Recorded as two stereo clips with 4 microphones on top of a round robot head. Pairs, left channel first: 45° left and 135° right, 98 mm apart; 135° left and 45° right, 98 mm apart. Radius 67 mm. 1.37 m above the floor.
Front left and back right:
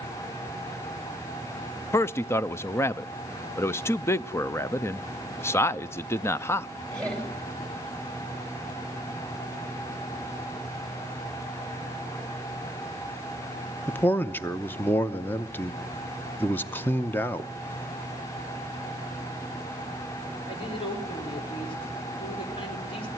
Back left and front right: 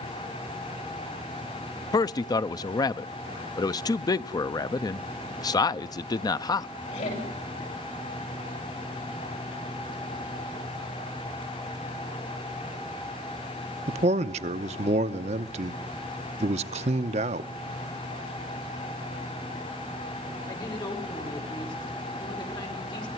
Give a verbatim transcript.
First he thought it was a rabbit, but it was too big for a rabbit, and besides, it did not hop. The porringer was more than empty. It was cleaned out.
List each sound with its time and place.
1.9 s a man speaking: 100° left, 0.6 m
6.9 s laughter: 130° left, 7.5 m
13.9 s a man speaking: 25° right, 0.7 m
20.5 s a woman speaking: 85° left, 5 m